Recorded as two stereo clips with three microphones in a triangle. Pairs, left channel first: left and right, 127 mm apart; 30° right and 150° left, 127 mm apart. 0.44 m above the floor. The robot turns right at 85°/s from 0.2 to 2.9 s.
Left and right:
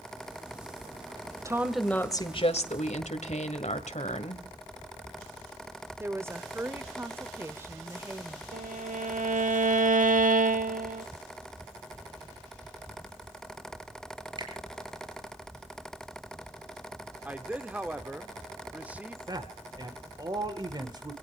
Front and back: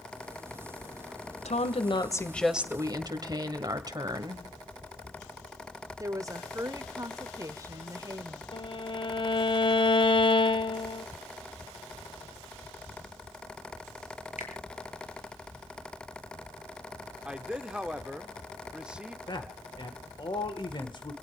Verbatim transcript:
Tom did not suggest that we entertain in our turn. There was a hurried consultation in the haymow. I did, however, receive that, and all events would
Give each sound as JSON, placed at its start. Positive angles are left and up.
{"t": 1.4, "sound": "a woman speaking", "azimuth_deg": -30, "distance_m": 1.7}
{"t": 6.0, "sound": "a woman speaking", "azimuth_deg": -155, "distance_m": 1.2}
{"t": 8.5, "sound": "a violin", "azimuth_deg": -80, "distance_m": 0.7}
{"t": 14.4, "sound": "a finger snap", "azimuth_deg": -35, "distance_m": 6.0}
{"t": 17.2, "sound": "a man speaking", "azimuth_deg": -140, "distance_m": 1.0}
{"t": 19.3, "sound": "a man speaking", "azimuth_deg": -55, "distance_m": 1.7}